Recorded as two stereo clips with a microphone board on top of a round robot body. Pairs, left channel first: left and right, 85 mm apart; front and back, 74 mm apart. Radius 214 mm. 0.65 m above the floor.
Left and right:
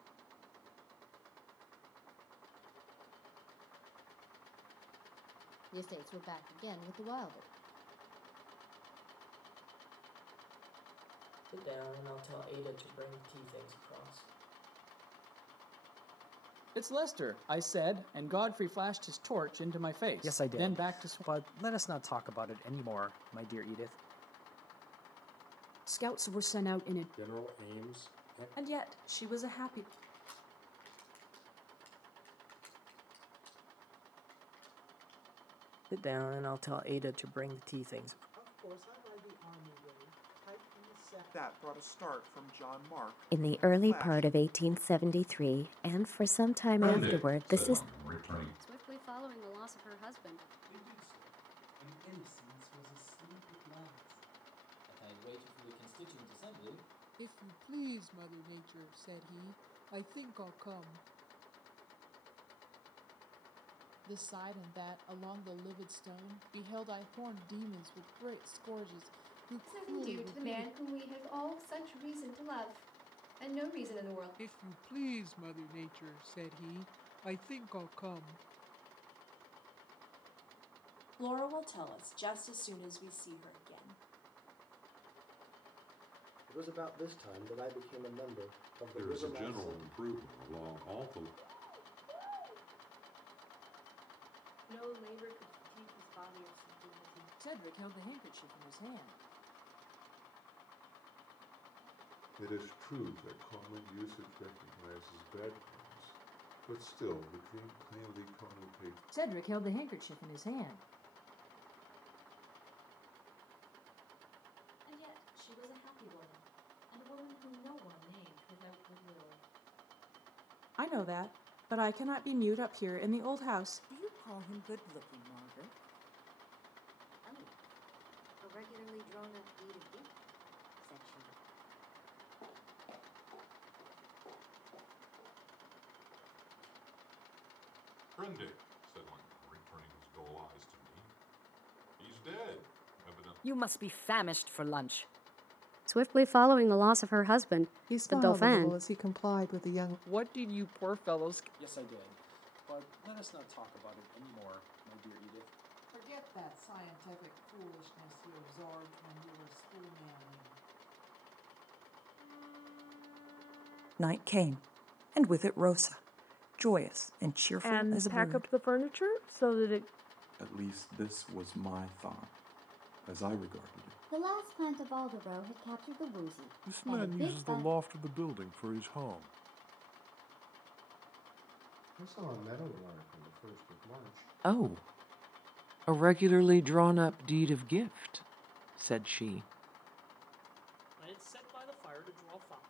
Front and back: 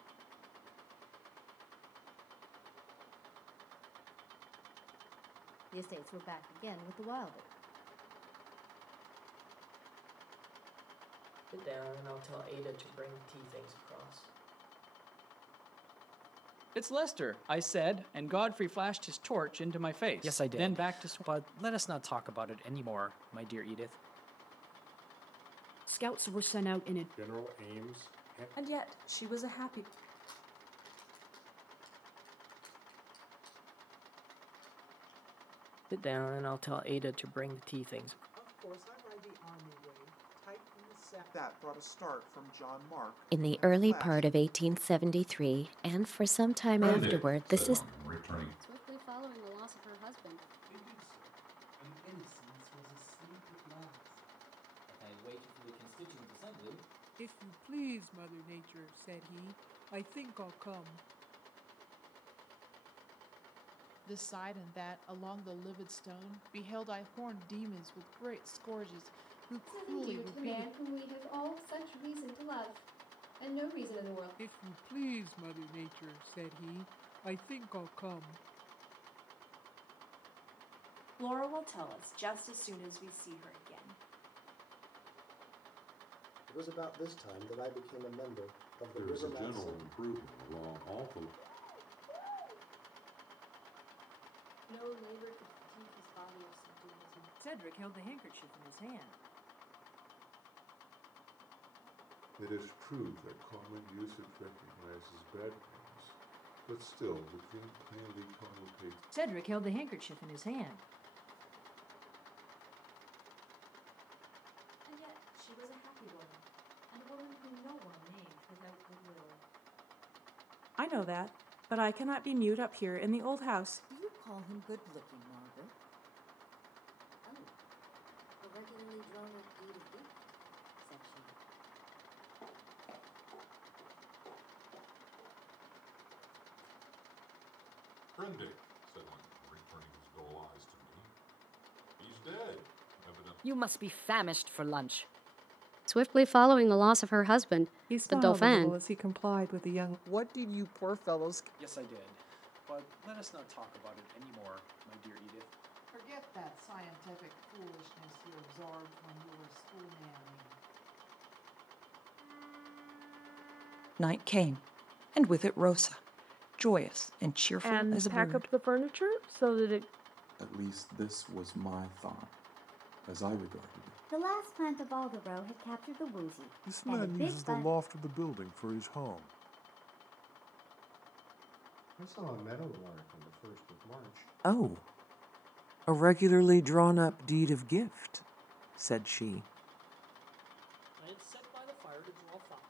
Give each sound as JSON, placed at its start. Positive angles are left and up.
{"t": 5.7, "sound": "a woman speaking", "azimuth_deg": 50, "distance_m": 1.6}
{"t": 11.5, "sound": "a man speaking", "azimuth_deg": 100, "distance_m": 5.0}
{"t": 16.8, "sound": "a man speaking", "azimuth_deg": -100, "distance_m": 1.2}
{"t": 20.2, "sound": "a man speaking", "azimuth_deg": 90, "distance_m": 0.7}
{"t": 25.9, "sound": "a woman speaking", "azimuth_deg": 60, "distance_m": 1.1}
{"t": 27.2, "sound": "a man speaking", "azimuth_deg": 110, "distance_m": 3.0}
{"t": 28.6, "sound": "a woman speaking", "azimuth_deg": 40, "distance_m": 1.6}
{"t": 29.9, "sound": "crushing", "azimuth_deg": 20, "distance_m": 6.5}
{"t": 35.9, "sound": "a man speaking", "azimuth_deg": -55, "distance_m": 0.6}
{"t": 38.4, "sound": "a woman speaking", "azimuth_deg": -50, "distance_m": 4.5}
{"t": 41.3, "sound": "a man speaking", "azimuth_deg": 35, "distance_m": 1.8}
{"t": 43.3, "sound": "a woman speaking", "azimuth_deg": 95, "distance_m": 0.6}
{"t": 46.8, "sound": "a man speaking", "azimuth_deg": 40, "distance_m": 9.0}
{"t": 48.6, "sound": "a woman speaking", "azimuth_deg": 175, "distance_m": 1.8}
{"t": 50.7, "sound": "a man speaking", "azimuth_deg": 70, "distance_m": 7.5}
{"t": 52.0, "sound": "a woman speaking", "azimuth_deg": 70, "distance_m": 10.0}
{"t": 54.9, "sound": "a man speaking", "azimuth_deg": 70, "distance_m": 4.5}
{"t": 57.2, "sound": "a woman speaking", "azimuth_deg": -120, "distance_m": 1.1}
{"t": 64.1, "sound": "a woman speaking", "azimuth_deg": -80, "distance_m": 1.2}
{"t": 69.7, "sound": "a woman speaking", "azimuth_deg": 0, "distance_m": 6.5}
{"t": 74.4, "sound": "a woman speaking", "azimuth_deg": 30, "distance_m": 0.8}
{"t": 81.2, "sound": "a woman speaking", "azimuth_deg": 70, "distance_m": 3.0}
{"t": 86.5, "sound": "a man speaking", "azimuth_deg": -15, "distance_m": 3.5}
{"t": 89.0, "sound": "a man speaking", "azimuth_deg": -10, "distance_m": 3.0}
{"t": 91.4, "sound": "a bird", "azimuth_deg": -25, "distance_m": 3.0}
{"t": 94.7, "sound": "a woman speaking", "azimuth_deg": 15, "distance_m": 4.5}
{"t": 97.4, "sound": "a woman speaking", "azimuth_deg": 60, "distance_m": 1.8}
{"t": 102.4, "sound": "a man speaking", "azimuth_deg": 140, "distance_m": 3.5}
{"t": 109.1, "sound": "a woman speaking", "azimuth_deg": 80, "distance_m": 1.3}
{"t": 114.9, "sound": "a woman speaking", "azimuth_deg": 50, "distance_m": 7.5}
{"t": 120.8, "sound": "a woman speaking", "azimuth_deg": -130, "distance_m": 1.4}
{"t": 123.9, "sound": "a woman speaking", "azimuth_deg": 150, "distance_m": 1.8}
{"t": 127.2, "sound": "a woman speaking", "azimuth_deg": 10, "distance_m": 3.5}
{"t": 132.4, "sound": "footsteps", "azimuth_deg": 70, "distance_m": 7.5}
{"t": 138.2, "sound": "a man speaking", "azimuth_deg": -10, "distance_m": 6.0}
{"t": 143.4, "sound": "a man speaking", "azimuth_deg": 135, "distance_m": 0.7}
{"t": 145.9, "sound": "a woman speaking", "azimuth_deg": -105, "distance_m": 0.6}
{"t": 147.9, "sound": "a woman speaking", "azimuth_deg": 120, "distance_m": 0.8}
{"t": 150.1, "sound": "a woman speaking", "azimuth_deg": 20, "distance_m": 0.7}
{"t": 151.6, "sound": "a man speaking", "azimuth_deg": 100, "distance_m": 2.5}
{"t": 155.9, "sound": "a woman speaking", "azimuth_deg": 75, "distance_m": 5.5}
{"t": 162.2, "sound": "a flute", "azimuth_deg": 95, "distance_m": 2.5}
{"t": 164.0, "sound": "a woman speaking", "azimuth_deg": -65, "distance_m": 0.7}
{"t": 167.6, "sound": "a woman speaking", "azimuth_deg": 135, "distance_m": 0.6}
{"t": 170.4, "sound": "a man speaking", "azimuth_deg": -160, "distance_m": 1.7}
{"t": 174.1, "sound": "a woman speaking", "azimuth_deg": -65, "distance_m": 1.4}
{"t": 176.7, "sound": "a man speaking", "azimuth_deg": -30, "distance_m": 0.7}
{"t": 182.0, "sound": "a man speaking", "azimuth_deg": -45, "distance_m": 4.0}
{"t": 184.4, "sound": "a woman speaking", "azimuth_deg": -25, "distance_m": 0.6}
{"t": 191.0, "sound": "a man speaking", "azimuth_deg": 175, "distance_m": 2.0}